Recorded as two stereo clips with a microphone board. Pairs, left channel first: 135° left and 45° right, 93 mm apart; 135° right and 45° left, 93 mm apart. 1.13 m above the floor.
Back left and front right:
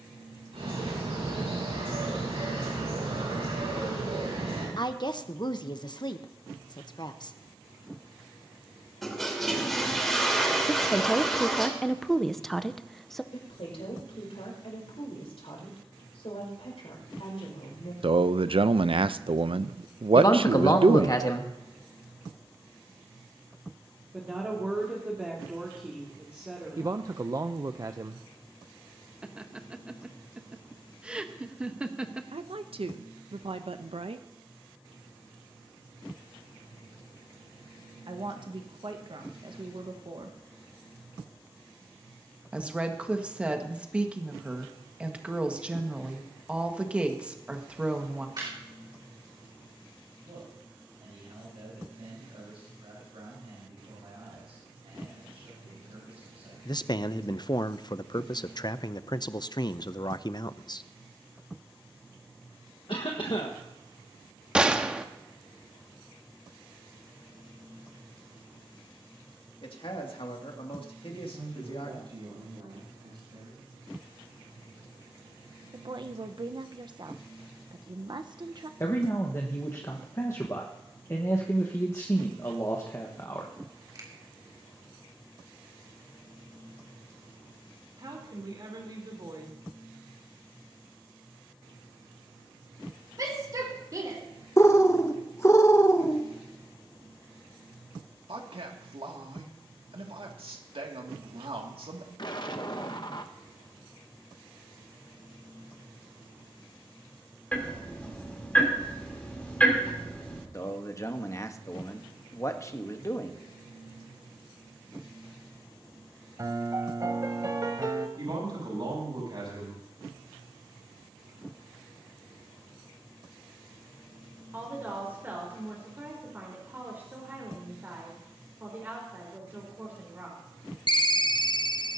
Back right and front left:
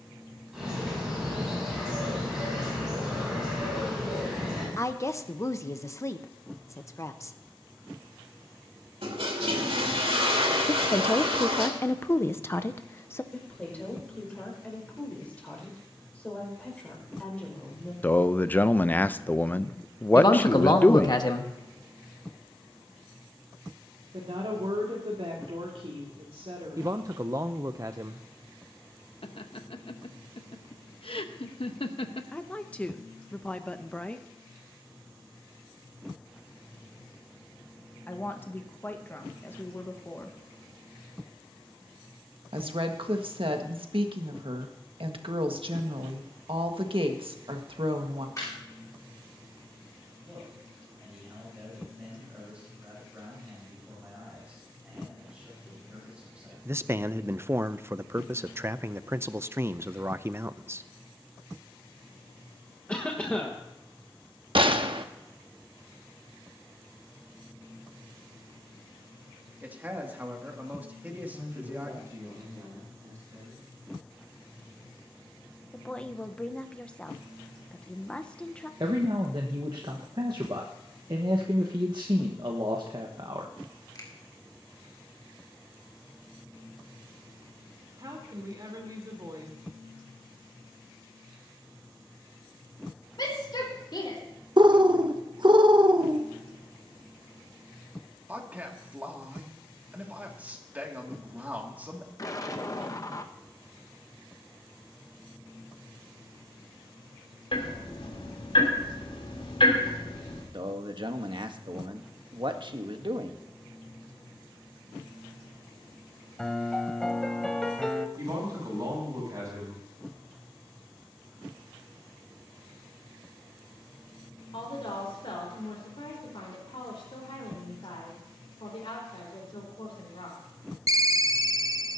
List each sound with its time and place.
0.5 s a bird: 40° right, 7.5 m
4.8 s a woman speaking: 170° left, 0.9 m
9.0 s a toilet flushing: 45° left, 2.5 m
10.7 s a woman speaking: 140° right, 0.6 m
13.3 s a woman speaking: 150° left, 5 m
18.0 s a man speaking: 65° right, 0.5 m
20.1 s a man speaking: 175° right, 1.3 m
24.1 s a woman speaking: 30° left, 2.5 m
26.8 s a man speaking: straight ahead, 0.5 m
29.2 s laughter: 125° right, 1.1 m
32.3 s a woman speaking: 60° right, 0.7 m
38.1 s a woman speaking: 70° right, 1.4 m
42.5 s a woman speaking: 30° left, 1.5 m
48.4 s laughter: 85° right, 3.5 m
50.2 s a man speaking: 30° right, 5 m
56.6 s a man speaking: 105° left, 0.5 m
62.9 s a cough: 150° left, 1.3 m
64.5 s a gunshot: 35° left, 0.9 m
69.6 s a man speaking: 115° left, 2 m
71.1 s a man speaking: 10° right, 8 m
75.7 s a woman speaking: 60° right, 0.9 m
78.8 s a man speaking: 80° left, 1.2 m
84.0 s a finger snap: 90° right, 3 m
88.0 s a woman speaking: straight ahead, 3.5 m
93.2 s a shout: 95° right, 3.5 m
94.6 s a bird: 75° left, 0.9 m
98.3 s a man speaking: 25° right, 2 m
102.2 s an explosion: 175° left, 0.9 m
107.5 s ticking: 150° right, 3.5 m
110.5 s a man speaking: 75° left, 1.1 m
116.4 s a piano: 55° right, 1.1 m
118.2 s a man speaking: 10° right, 8 m
124.5 s a woman speaking: 115° right, 4 m
130.9 s a ringtone: 95° left, 0.6 m